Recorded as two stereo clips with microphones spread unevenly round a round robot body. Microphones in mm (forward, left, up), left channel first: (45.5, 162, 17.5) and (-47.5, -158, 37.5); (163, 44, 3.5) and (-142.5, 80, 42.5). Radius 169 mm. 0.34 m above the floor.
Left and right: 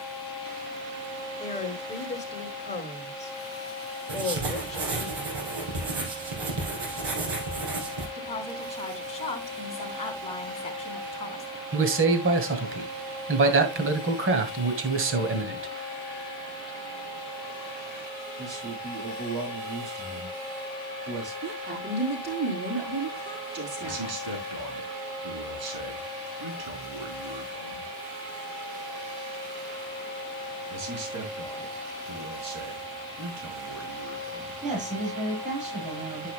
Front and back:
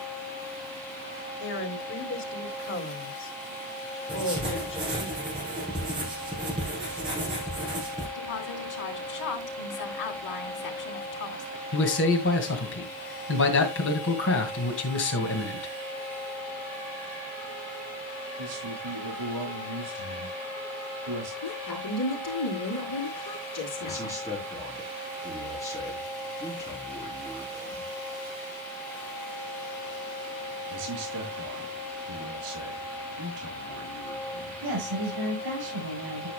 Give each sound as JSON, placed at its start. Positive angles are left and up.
{"t": 1.4, "sound": "a woman speaking", "azimuth_deg": 15, "distance_m": 1.9}
{"t": 4.1, "sound": "writing", "azimuth_deg": -110, "distance_m": 3.5}
{"t": 8.2, "sound": "a woman speaking", "azimuth_deg": 5, "distance_m": 3.0}
{"t": 11.7, "sound": "a man speaking", "azimuth_deg": -55, "distance_m": 2.0}
{"t": 18.4, "sound": "a man speaking", "azimuth_deg": -155, "distance_m": 8.5}
{"t": 21.4, "sound": "a woman speaking", "azimuth_deg": -45, "distance_m": 5.5}
{"t": 23.8, "sound": "a man speaking", "azimuth_deg": -85, "distance_m": 4.0}
{"t": 30.7, "sound": "a man speaking", "azimuth_deg": -150, "distance_m": 4.5}
{"t": 34.6, "sound": "a woman speaking", "azimuth_deg": -175, "distance_m": 8.5}